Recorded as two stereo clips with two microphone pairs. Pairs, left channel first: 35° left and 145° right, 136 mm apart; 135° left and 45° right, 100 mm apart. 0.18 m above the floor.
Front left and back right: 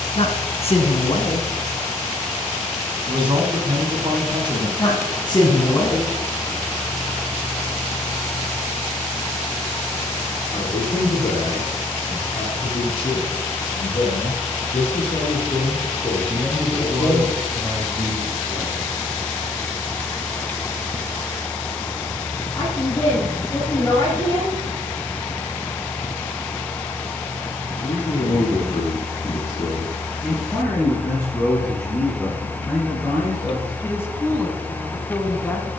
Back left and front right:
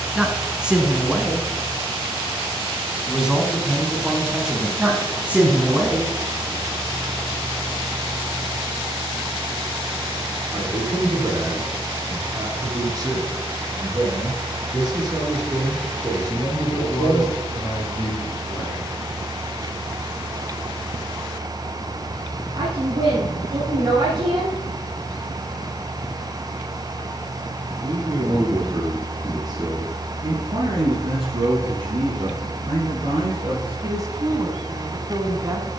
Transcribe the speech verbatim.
Now, sending away, the result depends upon the temperature. Now, sending away, I open the bag and happily observe. And then, just as I was going to close, and then we put one my feet flat. I can win. If you know I can. Leaving over her feet, so inquiring if that's relative to me, but I'm advised of. It is foolish, you know, to throw them back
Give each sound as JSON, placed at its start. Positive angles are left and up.
{"t": 0.1, "sound": "a man speaking", "azimuth_deg": 30, "distance_m": 1.5}
{"t": 3.1, "sound": "a man speaking", "azimuth_deg": -125, "distance_m": 1.6}
{"t": 4.8, "sound": "a man speaking", "azimuth_deg": 15, "distance_m": 1.8}
{"t": 10.5, "sound": "a man speaking", "azimuth_deg": -5, "distance_m": 3.0}
{"t": 16.3, "sound": "a man speaking", "azimuth_deg": 160, "distance_m": 2.0}
{"t": 22.6, "sound": "a woman speaking", "azimuth_deg": -25, "distance_m": 4.0}
{"t": 27.8, "sound": "a man speaking", "azimuth_deg": -5, "distance_m": 4.5}
{"t": 30.2, "sound": "a man speaking", "azimuth_deg": -45, "distance_m": 5.5}
{"t": 33.8, "sound": "a woman speaking", "azimuth_deg": -25, "distance_m": 1.5}